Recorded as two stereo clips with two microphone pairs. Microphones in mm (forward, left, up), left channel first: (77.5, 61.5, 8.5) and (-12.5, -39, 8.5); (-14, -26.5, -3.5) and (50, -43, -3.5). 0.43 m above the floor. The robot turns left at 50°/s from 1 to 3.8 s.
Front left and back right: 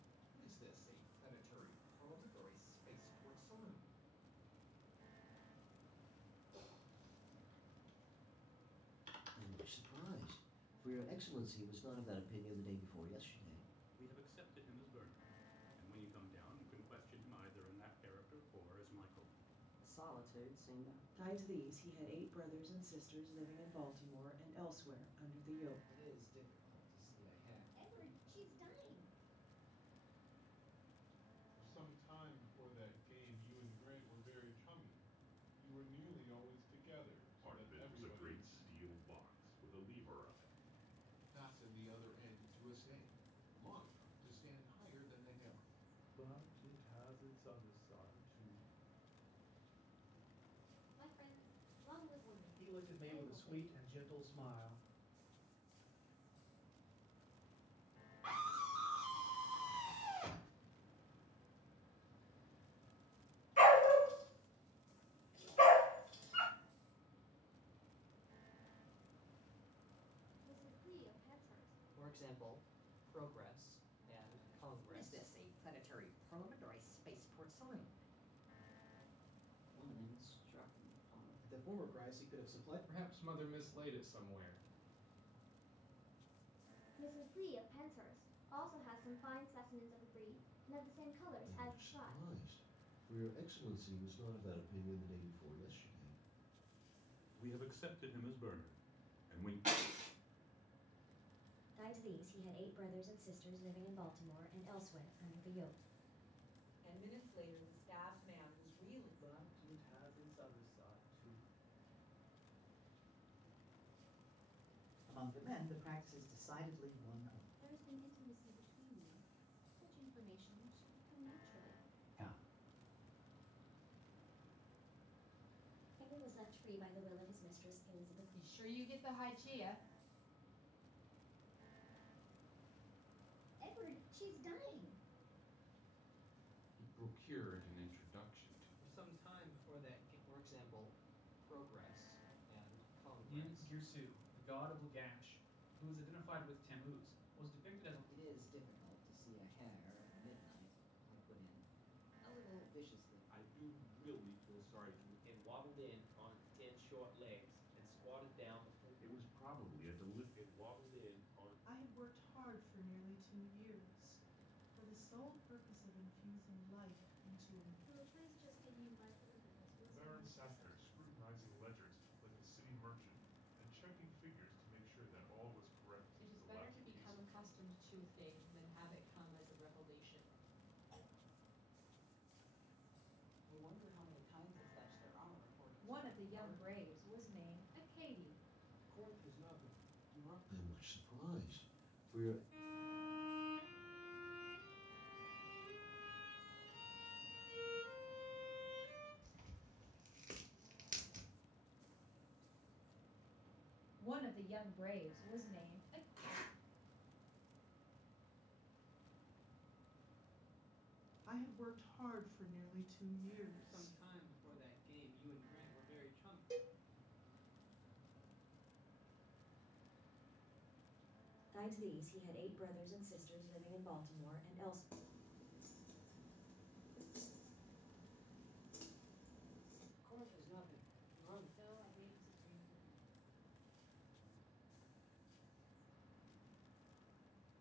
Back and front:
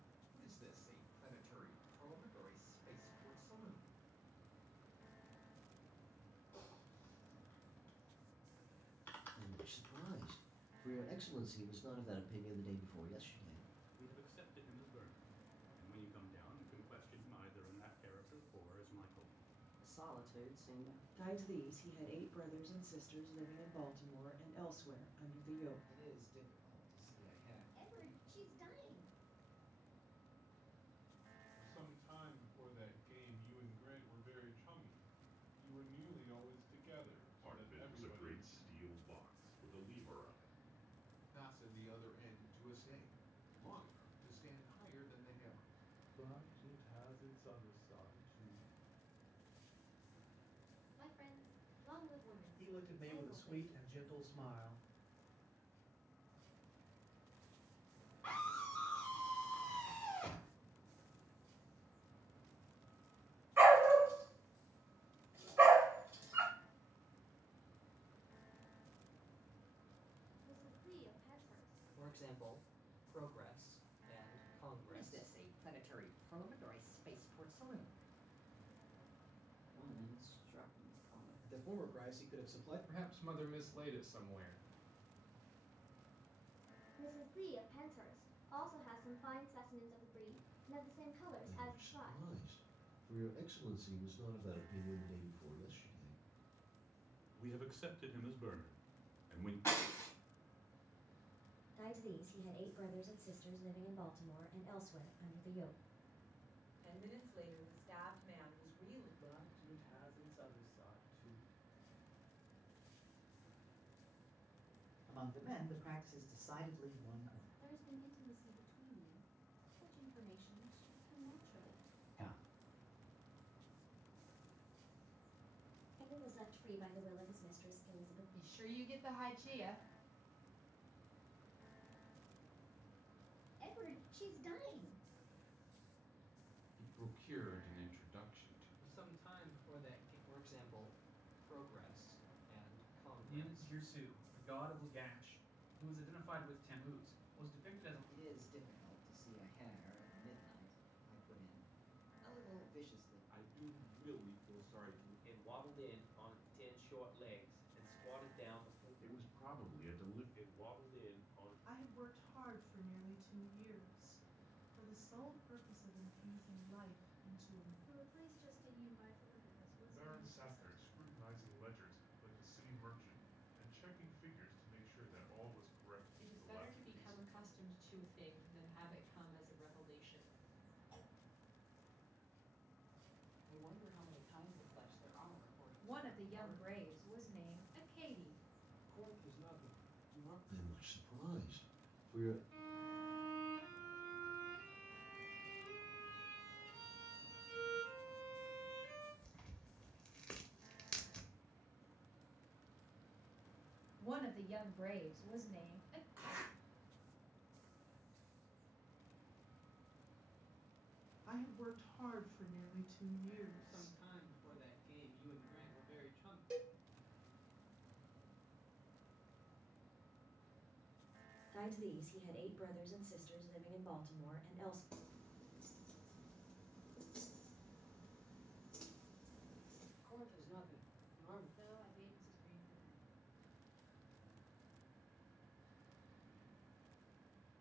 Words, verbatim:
Is this a planetary probe or a spaceport saloon? I'm much surprised, for your excellency was not of that opinion the day before yesterday. We have accepted him as Burnham, and when you come down, you can question him either in that character or as Michael. Solitude seemed to... Tied to these, he had eight brothers and sisters living in Baltimore and elsewhere under the yoke. It is difficult to see ahead. Edward, she's dying. For some time before that game, you and Grant were very chummy. You were nearly always together. Part of it was a great steel box with a lever up it. Fasten the other end to a stake, long enough to stand higher than the hammer. But it has its other side, too. My friends, long live women. He looked at me with a sweet and gentle smile. Was the plea of Pancers? For example, progress and congress. Is this a planetary parliament or a spaceport saloon? One struck me odd. The former price he could have supplied. Perhaps Mother mislaid it somewhere. Missus Lee of Pancers also has some fine specimens of the breed and of the same colors I'm as the fly. Surprised, for your excellency was not of that opinion the day before yesterday. We have accepted him as Bernard, and we... Tied to these, he had eight brothers and sisters living in Baltimore and elsewhere under the yoke. Ten minutes later, the stabbed man was really... But it has its other side, too. Among the men, the practice is decidedly one of... There has been intimacy between you. Such information should have come naturally. Yeah. Edward was left free by the will of his mistress, Elizabeth. You sure you get the high chia? Edward, she's dying. He procured an introduction to her. Some time before that, for example, progress and congress. Yin Girsu, the god of Lagash, who is identified with Tammuz, was depicted as a... It is difficult to see a hair at midnight, I put in, a little viciously. I do really feel sorry for you. And waddled in on its ten short legs and squatted down before... It was probably a deliberate... It waddled in on... I had worked hard for nearly two years for the sole purpose of infusing life into a... From a place just at you, Michael Rivers was... Baron sat there scrutinizing ledgers like a city merchant and checking figures to make sure that all was correct. It is better to become accustomed to a thing than have it come as a revelation. I wonder how many kinds of flesh there are according to... One of the young braves was named Acadie. Cork is nothing. You aren't... I'm much surprised, for your... One of the young braves was named Acadie. I had worked hard for nearly two years. Some time before that game, you and Grant were very chummy. Tied to these, he had eight brothers and sisters living in Baltimore and elsewhere. Court is nothing. You aren't... So I bade Missus Green good night.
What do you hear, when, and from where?
0.3 s a man speaking: 70° left, 1.4 m; by 4.0 s 70° right, 1.4 m
6.5 s typing on a keyboard: 135° right, 0.8 m
9.4 s a man speaking: 110° left, 0.8 m
13.9 s a man speaking: 125° left, 0.8 m
19.8 s a man speaking: 70° left, 0.7 m
21.1 s a woman speaking: 150° left, 0.8 m
25.9 s a man speaking: 85° right, 1.9 m
27.8 s a woman speaking: 115° right, 1.4 m
31.6 s a man speaking: 20° left, 1.6 m
37.4 s a man speaking: 85° right, 1.5 m
41.3 s a man speaking: 165° right, 1.4 m
46.2 s a man speaking: 120° left, 1.1 m
51.0 s a woman speaking: 55° left, 0.8 m
52.6 s a man speaking: 80° left, 1.7 m
58.2 s a scream: 160° left, 1.0 m
63.6 s a dog barking: 30° left, 0.7 m
70.5 s a woman speaking: 85° left, 0.9 m
72.0 s a man speaking: 120° left, 1.0 m
74.9 s a man speaking: 45° right, 0.8 m
79.7 s a man speaking: 25° left, 1.7 m
81.4 s a man speaking: 95° right, 0.9 m
82.9 s a man speaking: 85° right, 1.4 m
87.0 s a woman speaking: 105° left, 0.9 m
91.5 s a man speaking: 20° left, 1.0 m
97.4 s a man speaking: 45° left, 0.7 m
99.6 s breaking glass: 145° right, 1.5 m
101.8 s a woman speaking: 140° left, 1.0 m
106.8 s a woman speaking: 40° left, 1.9 m
109.2 s a man speaking: 100° left, 1.5 m
115.1 s a man speaking: 60° right, 1.4 m
117.6 s a woman speaking: 130° right, 1.9 m
122.2 s a man speaking: 160° left, 1.5 m
126.0 s a woman speaking: 70° right, 2 m
128.3 s a woman speaking: 55° left, 1.4 m
133.6 s a woman speaking: 145° right, 0.8 m
136.8 s a man speaking: 5° left, 1.0 m
138.8 s a man speaking: 110° left, 1.1 m
140.3 s a man speaking: 95° left, 1.2 m
143.3 s a man speaking: 50° left, 2 m
148.1 s a man speaking: 85° left, 1.2 m
153.3 s a man speaking: 45° right, 0.8 m
155.2 s a man speaking: 135° right, 1.2 m
159.0 s a man speaking: 115° left, 0.7 m
160.3 s a man speaking: 170° left, 0.9 m
161.7 s a woman speaking: 60° left, 1.6 m
167.9 s a woman speaking: 45° left, 2 m
169.9 s a man speaking: 60° right, 1.4 m
176.2 s a woman speaking: 115° right, 1.3 m
180.9 s a clunk: 70° right, 1.4 m
183.5 s a woman speaking: 80° right, 2 m
185.8 s a woman speaking: 120° right, 0.8 m
188.9 s a man speaking: 175° right, 0.8 m
190.5 s a man speaking: 55° right, 0.9 m
192.5 s a violin: 120° right, 2 m
199.2 s tearing paper: 115° right, 0.5 m
204.0 s a woman speaking: 70° left, 1.3 m
206.2 s a zipper: 45° left, 1.3 m
211.3 s a woman speaking: 125° left, 0.7 m
213.6 s a man speaking: 100° left, 0.8 m
216.5 s a cowbell: 80° right, 1.6 m
221.5 s a woman speaking: 110° left, 1.0 m
224.9 s keys jangling: 105° left, 0.5 m
230.0 s a man speaking: 90° left, 1.5 m
231.6 s a woman speaking: 125° right, 1.4 m